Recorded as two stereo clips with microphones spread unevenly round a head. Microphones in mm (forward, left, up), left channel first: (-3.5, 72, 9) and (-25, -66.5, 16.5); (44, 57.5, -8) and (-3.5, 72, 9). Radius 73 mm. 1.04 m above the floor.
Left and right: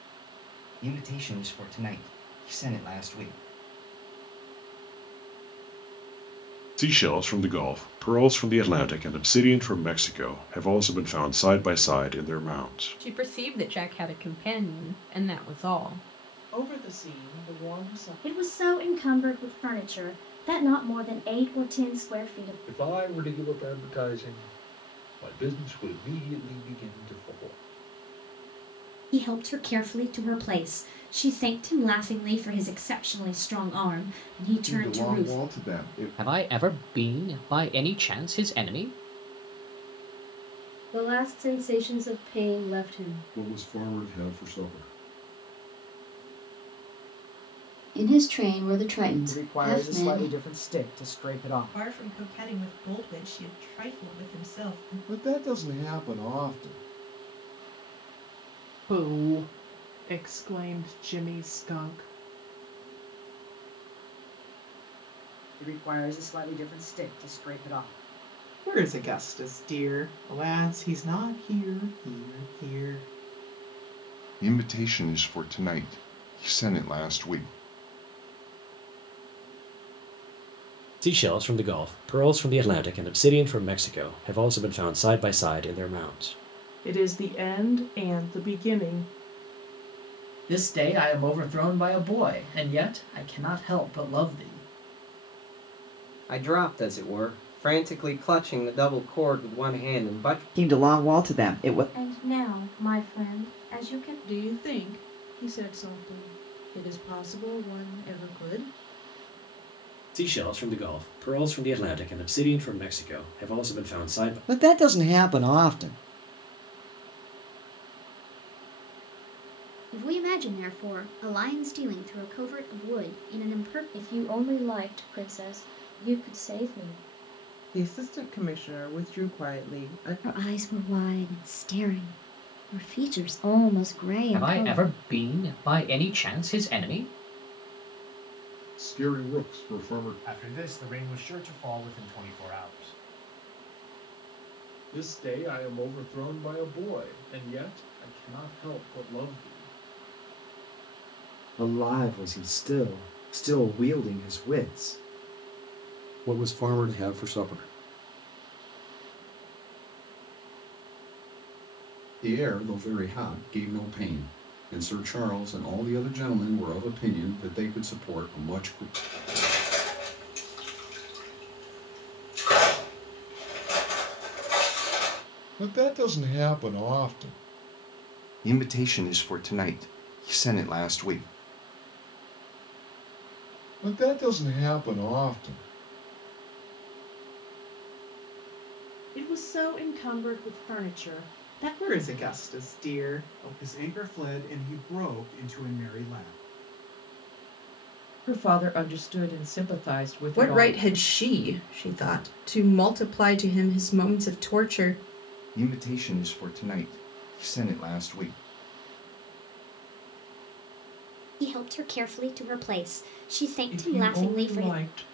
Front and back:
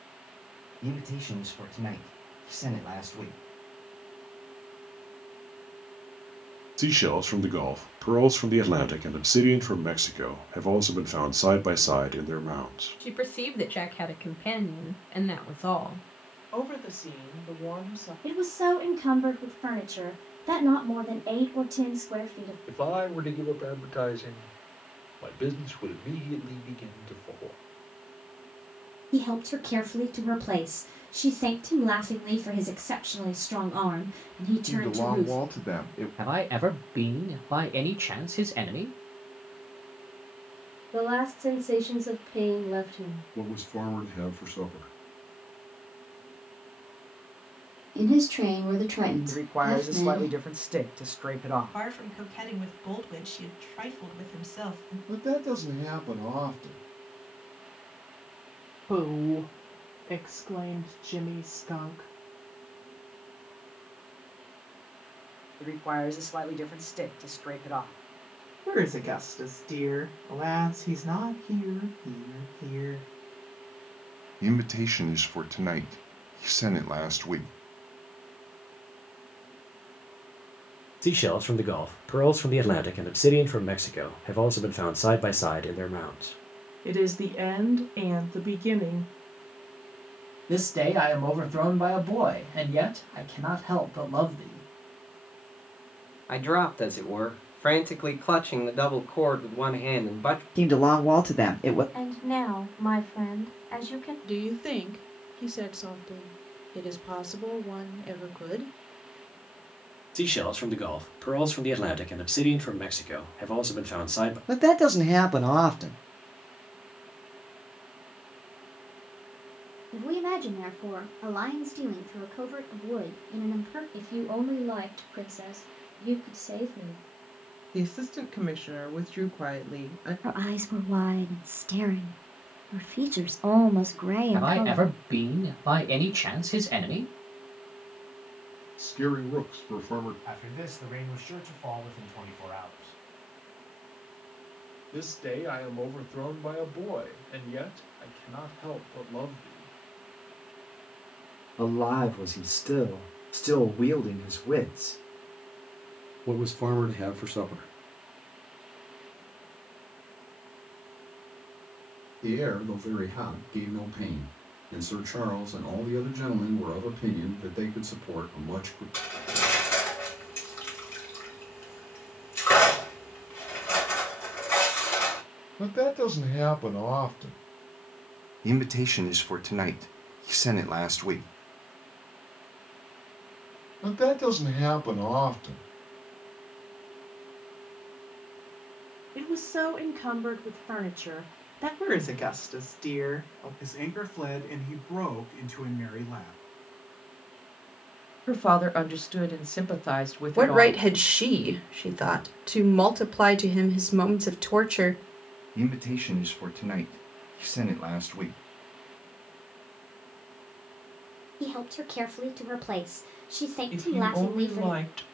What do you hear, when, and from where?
0.8 s a man speaking: 130° right, 2.5 m
6.8 s a man speaking: 165° left, 0.7 m
13.0 s a woman speaking: 20° right, 0.9 m
16.5 s a woman speaking: 35° left, 1.8 m
18.2 s a woman speaking: 155° right, 1.5 m
22.7 s a man speaking: 45° left, 2.5 m
29.1 s a woman speaking: 125° right, 2 m
34.7 s a woman speaking: 35° left, 0.7 m
36.2 s a man speaking: 145° right, 0.5 m
40.9 s a woman speaking: 135° right, 1.4 m
43.4 s a man speaking: 20° left, 2 m
48.0 s a woman speaking: 160° right, 1.5 m
49.3 s a man speaking: 80° left, 0.7 m
51.7 s a woman speaking: 55° left, 3 m
55.1 s a man speaking: 170° right, 0.8 m
58.9 s a woman speaking: 105° right, 0.6 m
65.6 s a man speaking: 60° left, 1.5 m
68.7 s a woman speaking: 135° right, 1.2 m
74.4 s a man speaking: 140° left, 0.7 m
81.0 s a man speaking: 45° right, 0.5 m
86.8 s a woman speaking: 135° left, 0.7 m
90.5 s a man speaking: 125° right, 1.7 m
96.3 s a man speaking: 20° left, 1.1 m
100.5 s a woman speaking: 20° right, 0.5 m
101.9 s a woman speaking: 35° left, 2.5 m
104.2 s a woman speaking: 80° left, 1.1 m
110.2 s a man speaking: 50° left, 1.4 m
114.5 s a man speaking: 80° right, 0.5 m
119.9 s a woman speaking: 120° right, 0.7 m
123.9 s a woman speaking: 165° right, 1.1 m
127.7 s a woman speaking: 55° left, 0.6 m
130.2 s a woman speaking: 115° left, 0.7 m
134.3 s a man speaking: 160° left, 1.2 m
138.8 s a man speaking: 15° left, 1.6 m
140.2 s a man speaking: 160° right, 2.5 m
144.9 s a man speaking: 35° left, 2.5 m
151.6 s a man speaking: 25° left, 2 m
156.3 s a man speaking: 105° right, 0.6 m
162.2 s a man speaking: 160° right, 2 m
168.9 s cutlery clinking: 25° left, 2.5 m
175.6 s a man speaking: 65° right, 0.7 m
178.4 s a man speaking: 145° left, 0.8 m
183.8 s a man speaking: 35° left, 2.5 m
189.2 s a woman speaking: 105° left, 0.9 m
191.8 s a woman speaking: 50° left, 1.8 m
193.6 s a man speaking: 25° left, 2.5 m
198.3 s a woman speaking: 40° left, 1.1 m
200.4 s a woman speaking: 85° left, 1.2 m
205.6 s a man speaking: 105° left, 0.7 m
211.4 s a woman speaking: 105° right, 0.7 m
213.7 s a woman speaking: 60° left, 2 m